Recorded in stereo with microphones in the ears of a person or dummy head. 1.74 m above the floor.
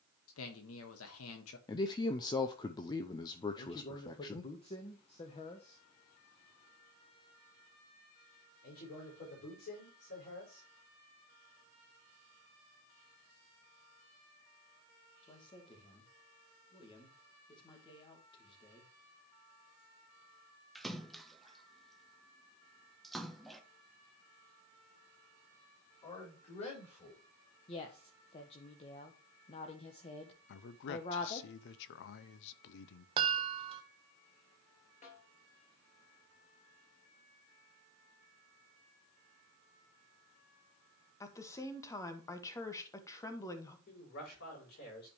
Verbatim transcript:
standing near was a hand chuck. And if he himself could believe in this virtuous perfection... Ain't you going to put the boots in? Said Harris. Ain't you going to put the boots in? Said Harris. So I said to him, William, it's my day out Tuesday. Are dreadful. Yes, said Jimmy Dale, nodding his head. I regret I to see that your eye is bleeding. At the same time, I cherished a trembling... Two rush-bottom chairs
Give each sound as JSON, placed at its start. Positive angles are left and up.
{"t": 0.3, "sound": "a man speaking", "side_deg": 80, "distance_m": 1.5}
{"t": 1.7, "sound": "a man speaking", "side_deg": 20, "distance_m": 0.7}
{"t": 3.6, "sound": "a man speaking", "side_deg": 35, "distance_m": 1.1}
{"t": 8.6, "sound": "a man speaking", "side_deg": 55, "distance_m": 5.5}
{"t": 15.2, "sound": "a man speaking", "side_deg": 25, "distance_m": 3.0}
{"t": 20.8, "sound": "a splash", "side_deg": -5, "distance_m": 0.9}
{"t": 26.0, "sound": "a man speaking", "side_deg": 40, "distance_m": 5.0}
{"t": 27.7, "sound": "a woman speaking", "side_deg": 30, "distance_m": 1.2}
{"t": 30.5, "sound": "a man speaking", "side_deg": 55, "distance_m": 0.6}
{"t": 33.2, "sound": "a chime", "side_deg": -35, "distance_m": 0.9}
{"t": 35.0, "sound": "a snare drum", "side_deg": 45, "distance_m": 4.0}
{"t": 41.2, "sound": "a woman speaking", "side_deg": 15, "distance_m": 1.6}
{"t": 43.9, "sound": "a man speaking", "side_deg": 65, "distance_m": 6.5}